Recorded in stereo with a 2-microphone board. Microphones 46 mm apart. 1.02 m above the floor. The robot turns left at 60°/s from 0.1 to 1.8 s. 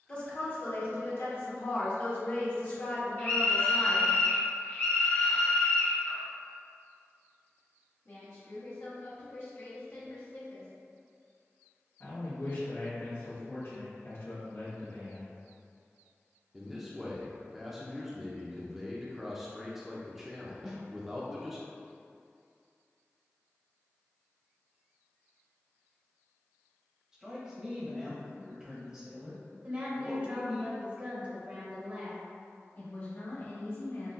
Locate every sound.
0.1 s a woman speaking: 155° left, 1.1 m; by 4.0 s 55° left, 1.1 m
3.2 s a scream: 40° left (ahead or behind), 1.1 m
8.1 s a woman speaking: 80° left, 1.5 m
12.0 s a man speaking: 65° left (ahead or behind), 1.4 m
16.5 s a man speaking: 5° right (ahead or behind), 0.5 m
20.6 s a snare drum: 10° right (ahead or behind), 0.8 m
27.1 s a woman speaking: 20° right (ahead or behind), 1.2 m
29.6 s a woman speaking: 30° right (ahead or behind), 0.7 m
32.8 s a woman speaking: 60° left (ahead or behind), 1.6 m